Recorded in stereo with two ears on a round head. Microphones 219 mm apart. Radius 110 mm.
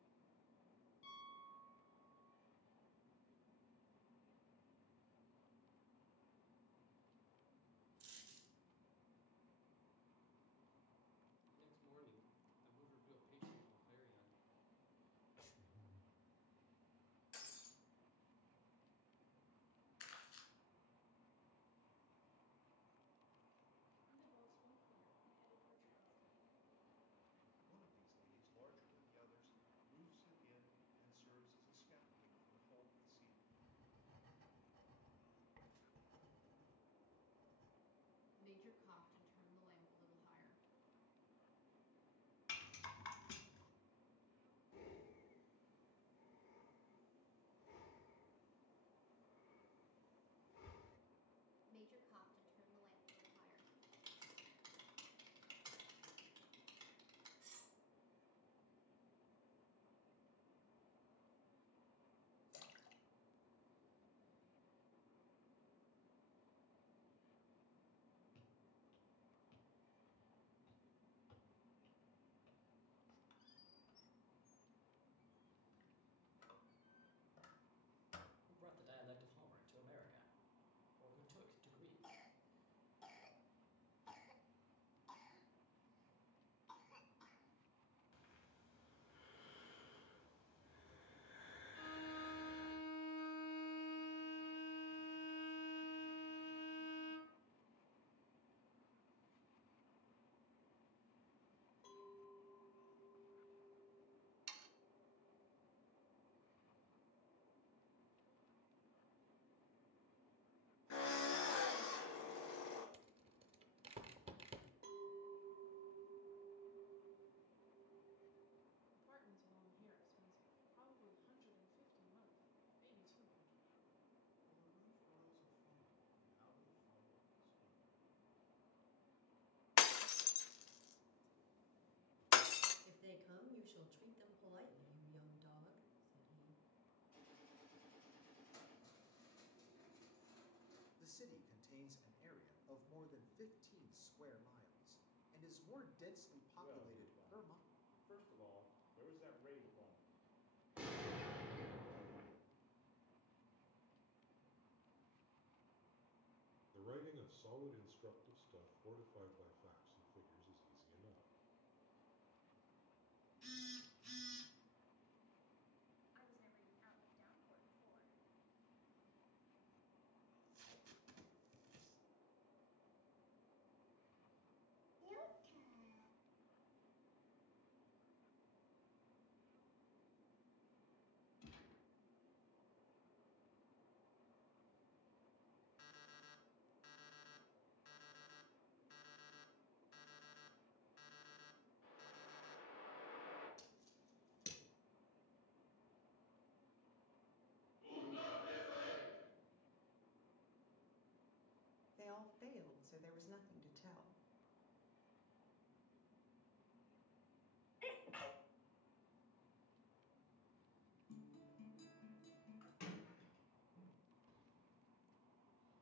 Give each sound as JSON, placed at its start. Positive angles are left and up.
{"t": 1.0, "sound": "a piano", "side_deg": 55, "distance_m": 2.5}
{"t": 8.0, "sound": "a dropped coin", "side_deg": -50, "distance_m": 2.0}
{"t": 11.5, "sound": "a man speaking", "side_deg": 30, "distance_m": 1.4}
{"t": 13.4, "sound": "a snare drum", "side_deg": -60, "distance_m": 0.7}
{"t": 15.4, "sound": "breathing", "side_deg": 15, "distance_m": 0.6}
{"t": 17.3, "sound": "breaking glass", "side_deg": 60, "distance_m": 4.0}
{"t": 20.0, "sound": "crumpling", "side_deg": 70, "distance_m": 3.0}
{"t": 24.1, "sound": "a woman speaking", "side_deg": 60, "distance_m": 3.5}
{"t": 27.7, "sound": "a man speaking", "side_deg": 30, "distance_m": 1.5}
{"t": 33.5, "sound": "writing", "side_deg": -65, "distance_m": 1.0}
{"t": 38.4, "sound": "a woman speaking", "side_deg": 55, "distance_m": 3.0}
{"t": 42.5, "sound": "a rattle", "side_deg": 80, "distance_m": 1.6}
{"t": 44.7, "sound": "breathing", "side_deg": 45, "distance_m": 0.6}
{"t": 51.7, "sound": "a woman speaking", "side_deg": -5, "distance_m": 1.8}
{"t": 53.1, "sound": "writing", "side_deg": -15, "distance_m": 1.2}
{"t": 57.4, "sound": "cutlery clinking", "side_deg": -35, "distance_m": 1.6}
{"t": 62.5, "sound": "a splash", "side_deg": 65, "distance_m": 0.8}
{"t": 68.3, "sound": "footsteps", "side_deg": 75, "distance_m": 4.0}
{"t": 73.1, "sound": "a squeak", "side_deg": 30, "distance_m": 1.0}
{"t": 78.5, "sound": "a man speaking", "side_deg": -25, "distance_m": 1.8}
{"t": 82.0, "sound": "a cough", "side_deg": 5, "distance_m": 0.9}
{"t": 88.1, "sound": "breathing", "side_deg": 55, "distance_m": 2.5}
{"t": 91.8, "sound": "a violin", "side_deg": 45, "distance_m": 1.7}
{"t": 101.8, "sound": "a clink", "side_deg": 40, "distance_m": 1.0}
{"t": 104.5, "sound": "sawing", "side_deg": -70, "distance_m": 0.7}
{"t": 110.9, "sound": "a drill", "side_deg": 70, "distance_m": 4.0}
{"t": 112.9, "sound": "a rattle", "side_deg": -25, "distance_m": 0.5}
{"t": 114.8, "sound": "a clink", "side_deg": -40, "distance_m": 0.6}
{"t": 119.0, "sound": "a woman speaking", "side_deg": 15, "distance_m": 1.9}
{"t": 124.5, "sound": "a man speaking", "side_deg": 60, "distance_m": 2.5}
{"t": 129.8, "sound": "breaking glass", "side_deg": 55, "distance_m": 0.5}
{"t": 132.8, "sound": "a woman speaking", "side_deg": -50, "distance_m": 1.2}
{"t": 137.1, "sound": "a gunshot", "side_deg": 5, "distance_m": 2.0}
{"t": 138.5, "sound": "keys jangling", "side_deg": 15, "distance_m": 2.5}
{"t": 141.0, "sound": "a man speaking", "side_deg": 15, "distance_m": 1.0}
{"t": 146.6, "sound": "a man speaking", "side_deg": 35, "distance_m": 1.4}
{"t": 150.8, "sound": "an explosion", "side_deg": -5, "distance_m": 1.3}
{"t": 156.7, "sound": "a man speaking", "side_deg": -25, "distance_m": 0.8}
{"t": 163.4, "sound": "a phone buzzing", "side_deg": 0, "distance_m": 3.0}
{"t": 166.2, "sound": "a woman speaking", "side_deg": 55, "distance_m": 2.0}
{"t": 170.2, "sound": "tape being pulled", "side_deg": -60, "distance_m": 0.8}
{"t": 175.0, "sound": "a child speaking", "side_deg": -30, "distance_m": 1.0}
{"t": 181.4, "sound": "a gunshot", "side_deg": 65, "distance_m": 1.7}
{"t": 185.8, "sound": "an alarm clock", "side_deg": 70, "distance_m": 1.1}
{"t": 191.8, "sound": "a whoosh", "side_deg": 80, "distance_m": 4.5}
{"t": 193.6, "sound": "scissors", "side_deg": 15, "distance_m": 2.0}
{"t": 197.8, "sound": "a shout", "side_deg": 65, "distance_m": 4.0}
{"t": 202.0, "sound": "a woman speaking", "side_deg": 10, "distance_m": 1.3}
{"t": 207.8, "sound": "a sneeze", "side_deg": 5, "distance_m": 0.8}
{"t": 211.1, "sound": "a guitar", "side_deg": 65, "distance_m": 2.5}
{"t": 212.8, "sound": "a sliding door", "side_deg": 75, "distance_m": 4.0}
{"t": 214.3, "sound": "a drawer", "side_deg": -25, "distance_m": 1.0}